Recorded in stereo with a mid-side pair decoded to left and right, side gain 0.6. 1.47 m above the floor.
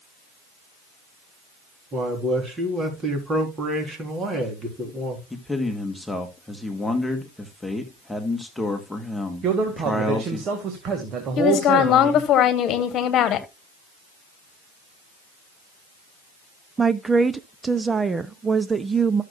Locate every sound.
1.9 s a man speaking: 35° right, 3.5 m
5.3 s a man speaking: 10° left, 1.5 m
9.4 s a man speaking: 50° right, 1.9 m
11.4 s a woman speaking: 55° left, 1.3 m
16.8 s a woman speaking: 20° right, 0.5 m